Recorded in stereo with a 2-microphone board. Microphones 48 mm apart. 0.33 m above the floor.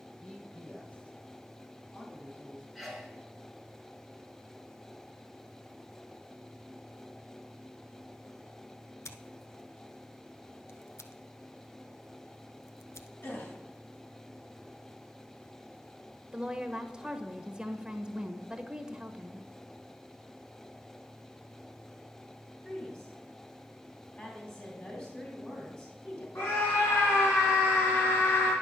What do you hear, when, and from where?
0.2 s a man speaking: 15° left (ahead or behind), 1.0 m; by 2.6 s 20° left (ahead or behind), 3.5 m
2.8 s a sneeze: 10° left (ahead or behind), 3 m
9.1 s scissors: 85° left, 0.9 m
13.2 s a gasp: 55° left (ahead or behind), 2.5 m
16.3 s a woman speaking: 20° right (ahead or behind), 0.9 m
22.6 s a woman speaking: 35° left (ahead or behind), 2.5 m
26.4 s a scream: 70° left (ahead or behind), 3 m